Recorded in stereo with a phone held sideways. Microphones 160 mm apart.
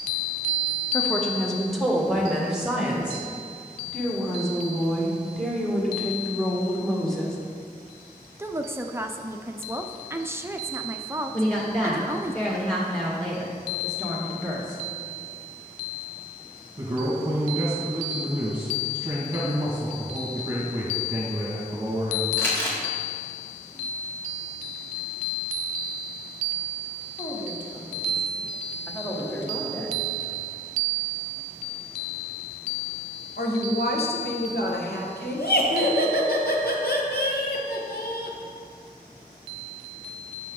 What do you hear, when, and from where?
0.9 s a woman speaking: 10° left (ahead or behind), 0.9 m; by 3.8 s 10° right (ahead or behind), 2.5 m
3.9 s a woman speaking: 5° left (ahead or behind), 1.4 m
8.4 s a woman speaking: 15° right (ahead or behind), 0.6 m
11.3 s a woman speaking: 5° left (ahead or behind), 1.8 m
16.8 s a man speaking: 20° right (ahead or behind), 1.6 m
22.4 s crumpling: 15° left (ahead or behind), 1.5 m
27.2 s a woman speaking: 30° left (ahead or behind), 1.4 m
28.9 s a man speaking: 15° left (ahead or behind), 1.2 m
33.4 s a woman speaking: 80° left, 1.3 m
35.4 s laughter: 75° left (ahead or behind), 1.3 m